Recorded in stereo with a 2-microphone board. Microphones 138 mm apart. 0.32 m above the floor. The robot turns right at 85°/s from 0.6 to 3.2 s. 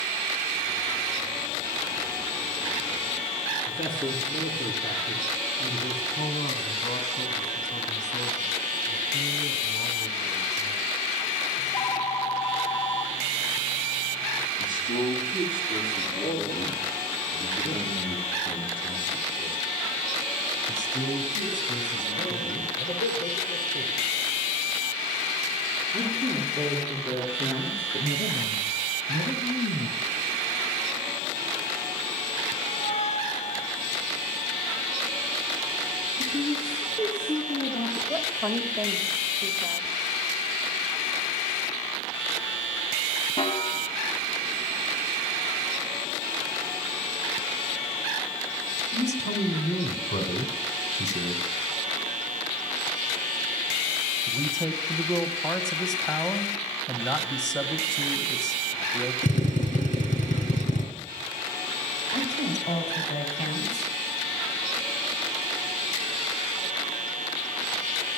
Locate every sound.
3.7 s a man speaking: 40° left (ahead or behind), 3.5 m
6.2 s a man speaking: 65° left (ahead or behind), 3 m
11.6 s a phone ringing: 25° left (ahead or behind), 2 m
14.6 s a man speaking: 35° left (ahead or behind), 7.5 m
20.7 s a man speaking: 65° left (ahead or behind), 4.5 m
22.8 s a man speaking: 75° left (ahead or behind), 8.5 m
25.9 s a woman speaking: 15° right (ahead or behind), 3 m
27.9 s a woman speaking: 75° left (ahead or behind), 4.5 m
32.7 s a squeak: 50° left (ahead or behind), 0.7 m
36.2 s a woman speaking: 35° left (ahead or behind), 4 m
38.1 s a woman speaking: 15° right (ahead or behind), 1.2 m
43.4 s a snare drum: 40° left (ahead or behind), 1.9 m
48.9 s a man speaking: 60° left (ahead or behind), 2.0 m
54.3 s a man speaking: 5° left (ahead or behind), 1.7 m
59.2 s a drill: 70° left (ahead or behind), 2.5 m
62.1 s a woman speaking: 60° left (ahead or behind), 2.5 m